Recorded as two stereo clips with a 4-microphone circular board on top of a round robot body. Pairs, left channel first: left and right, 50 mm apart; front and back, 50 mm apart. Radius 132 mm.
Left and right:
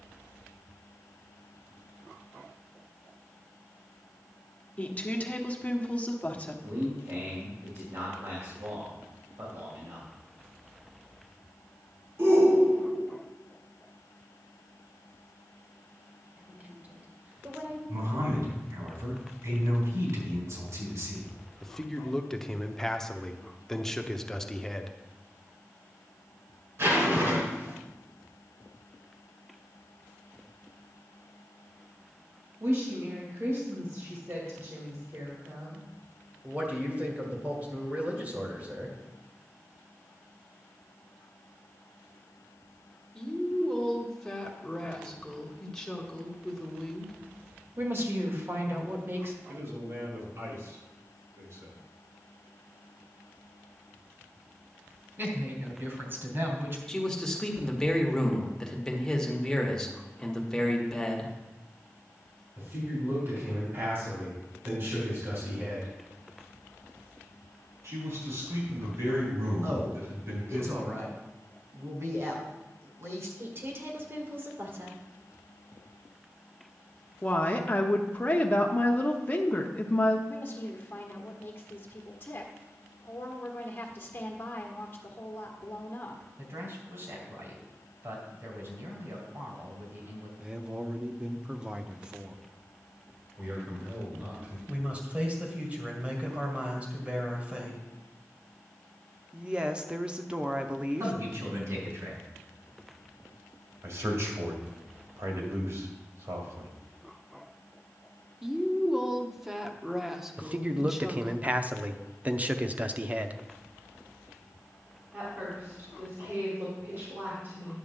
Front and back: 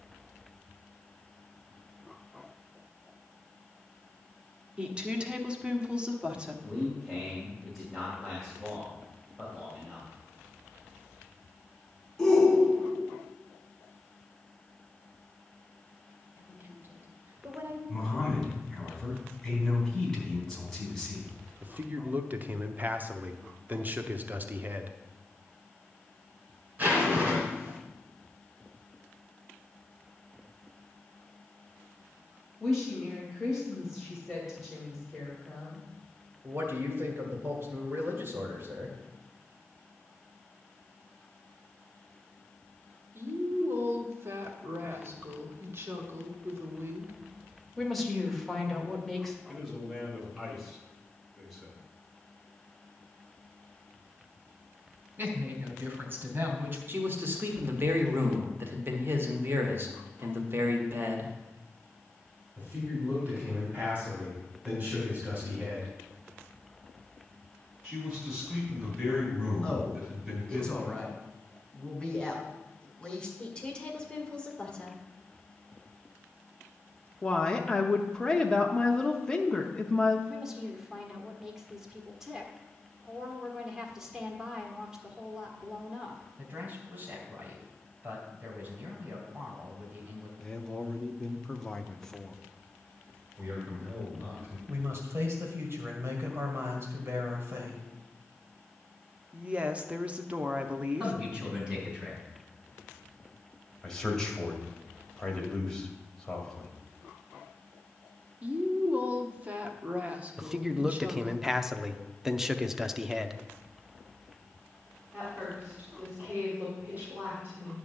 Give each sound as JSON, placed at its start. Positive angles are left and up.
{"t": 4.8, "sound": "a woman speaking", "azimuth_deg": 130, "distance_m": 1.5}
{"t": 6.6, "sound": "a man speaking", "azimuth_deg": -90, "distance_m": 2.5}
{"t": 12.2, "sound": "a shout", "azimuth_deg": -75, "distance_m": 2.0}
{"t": 16.4, "sound": "a woman speaking", "azimuth_deg": -145, "distance_m": 2.0}
{"t": 17.9, "sound": "a man speaking", "azimuth_deg": -85, "distance_m": 4.0}
{"t": 21.6, "sound": "a man speaking", "azimuth_deg": 165, "distance_m": 1.0}
{"t": 26.8, "sound": "a zipper", "azimuth_deg": -125, "distance_m": 3.0}
{"t": 32.6, "sound": "a woman speaking", "azimuth_deg": -90, "distance_m": 2.5}
{"t": 36.4, "sound": "a man speaking", "azimuth_deg": -145, "distance_m": 2.5}
{"t": 43.1, "sound": "a woman speaking", "azimuth_deg": 170, "distance_m": 2.0}
{"t": 47.8, "sound": "a woman speaking", "azimuth_deg": -85, "distance_m": 2.0}
{"t": 49.5, "sound": "a man speaking", "azimuth_deg": -95, "distance_m": 3.0}
{"t": 55.2, "sound": "a woman speaking", "azimuth_deg": -135, "distance_m": 3.0}
{"t": 56.9, "sound": "a man speaking", "azimuth_deg": 165, "distance_m": 1.8}
{"t": 62.6, "sound": "a man speaking", "azimuth_deg": -115, "distance_m": 3.5}
{"t": 67.8, "sound": "a man speaking", "azimuth_deg": -95, "distance_m": 5.0}
{"t": 69.6, "sound": "a man speaking", "azimuth_deg": -75, "distance_m": 4.0}
{"t": 73.4, "sound": "a woman speaking", "azimuth_deg": -65, "distance_m": 2.0}
{"t": 77.2, "sound": "a woman speaking", "azimuth_deg": 60, "distance_m": 1.0}
{"t": 80.3, "sound": "a woman speaking", "azimuth_deg": 110, "distance_m": 1.5}
{"t": 86.4, "sound": "a man speaking", "azimuth_deg": -125, "distance_m": 3.5}
{"t": 90.4, "sound": "a man speaking", "azimuth_deg": -55, "distance_m": 0.9}
{"t": 93.4, "sound": "a man speaking", "azimuth_deg": -135, "distance_m": 2.5}
{"t": 94.7, "sound": "a man speaking", "azimuth_deg": -150, "distance_m": 2.5}
{"t": 99.3, "sound": "a woman speaking", "azimuth_deg": -140, "distance_m": 0.9}
{"t": 101.0, "sound": "a man speaking", "azimuth_deg": -105, "distance_m": 3.5}
{"t": 103.8, "sound": "a man speaking", "azimuth_deg": -75, "distance_m": 2.0}
{"t": 108.4, "sound": "a woman speaking", "azimuth_deg": -165, "distance_m": 1.3}
{"t": 110.4, "sound": "a man speaking", "azimuth_deg": -105, "distance_m": 0.8}
{"t": 115.1, "sound": "a woman speaking", "azimuth_deg": -125, "distance_m": 3.0}